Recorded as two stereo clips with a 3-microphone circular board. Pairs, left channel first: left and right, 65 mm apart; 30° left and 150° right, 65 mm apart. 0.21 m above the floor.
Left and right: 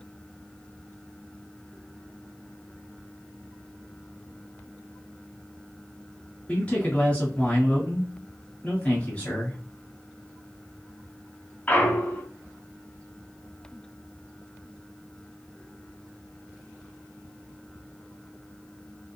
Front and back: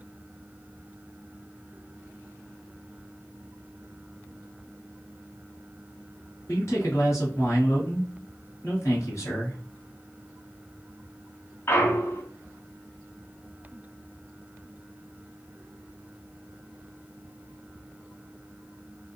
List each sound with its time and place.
6.5 s a man speaking: 25° left, 2 m
11.7 s a clunk: 40° left, 0.9 m